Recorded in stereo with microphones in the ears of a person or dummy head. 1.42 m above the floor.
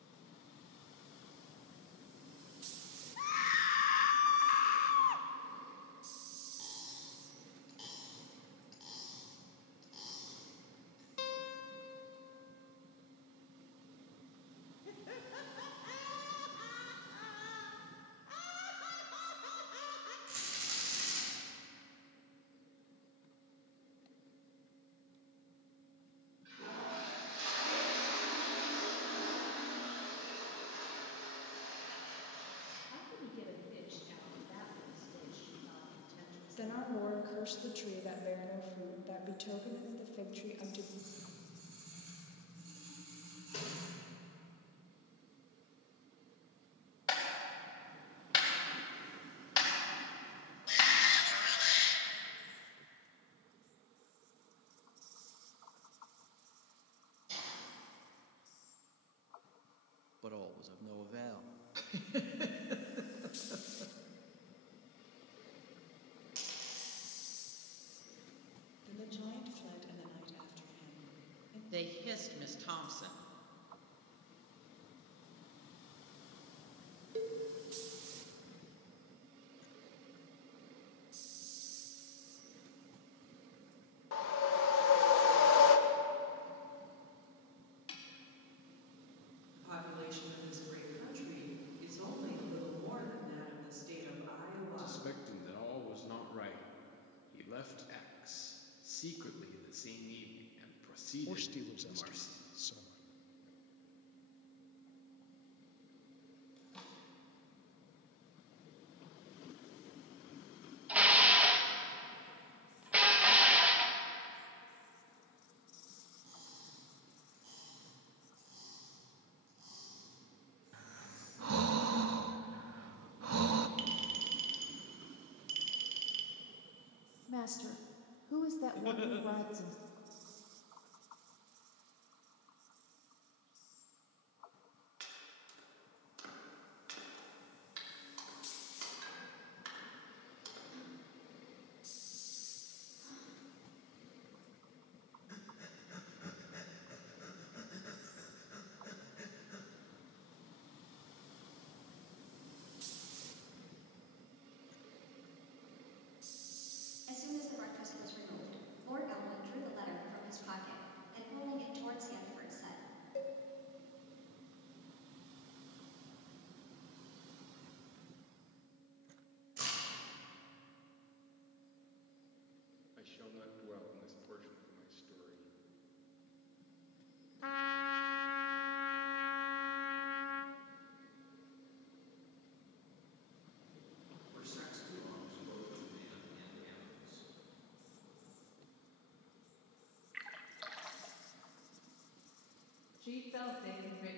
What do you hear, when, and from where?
3.2 s a scream: 40° left (ahead or behind), 0.7 m
6.6 s cutlery clinking: 5° left (ahead or behind), 2.5 m
11.2 s a guitar: 50° left (ahead or behind), 1.2 m
14.8 s laughter: 55° left (ahead or behind), 0.9 m
20.3 s a rattle: 60° right (ahead or behind), 4.5 m
26.4 s a toilet flushing: 70° right (ahead or behind), 5.5 m
32.9 s a woman speaking: 45° left (ahead or behind), 2.5 m
36.6 s a woman speaking: 40° left (ahead or behind), 1.9 m
41.0 s writing: 90° right, 6 m
43.5 s a snare drum: 35° left (ahead or behind), 4 m
47.1 s a clap: 25° left (ahead or behind), 4 m
50.7 s a shout: 65° left (ahead or behind), 1.9 m
57.3 s a hiss: 35° right (ahead or behind), 3 m
60.2 s a man speaking: 60° right (ahead or behind), 0.5 m
61.8 s a giggle: 15° right (ahead or behind), 0.8 m
66.3 s a dropped coin: 50° right (ahead or behind), 3 m
68.8 s a woman speaking: 40° left (ahead or behind), 2.5 m
71.7 s a woman speaking: 60° right (ahead or behind), 1.3 m
77.2 s a cowbell: 40° right (ahead or behind), 1.6 m
84.1 s a whoosh: 75° left (ahead or behind), 0.8 m
87.9 s a snare drum: 25° left (ahead or behind), 1.2 m
89.5 s a woman speaking: 75° right (ahead or behind), 4 m
94.8 s a man speaking: 60° left (ahead or behind), 0.8 m
101.3 s a man speaking: 45° left (ahead or behind), 0.6 m
106.6 s a microwave: 5° left (ahead or behind), 1.8 m
110.9 s dishes clattering: 5° right (ahead or behind), 0.8 m
116.2 s cutlery clinking: 40° right (ahead or behind), 5.5 m
120.7 s breathing: 75° right (ahead or behind), 0.6 m
123.8 s a clink: 40° right (ahead or behind), 1.2 m
127.3 s a woman speaking: 70° left (ahead or behind), 0.6 m
128.8 s laughter: 75° left (ahead or behind), 1.5 m
135.0 s chopping: 75° right (ahead or behind), 2.5 m
140.7 s a gasp: 85° right, 3 m
145.3 s breathing: 10° left (ahead or behind), 1.0 m
157.1 s a woman speaking: 90° right, 3.5 m
163.2 s a cowbell: 55° left (ahead or behind), 2.5 m
169.6 s a crack: 55° right (ahead or behind), 3.5 m
173.0 s a man speaking: centre (ahead or behind), 2 m
177.4 s a trumpet: 65° left (ahead or behind), 0.5 m
184.3 s a man speaking: 75° right (ahead or behind), 4.5 m
190.1 s a splash: 5° right (ahead or behind), 0.7 m
193.0 s a woman speaking: 55° left (ahead or behind), 1.7 m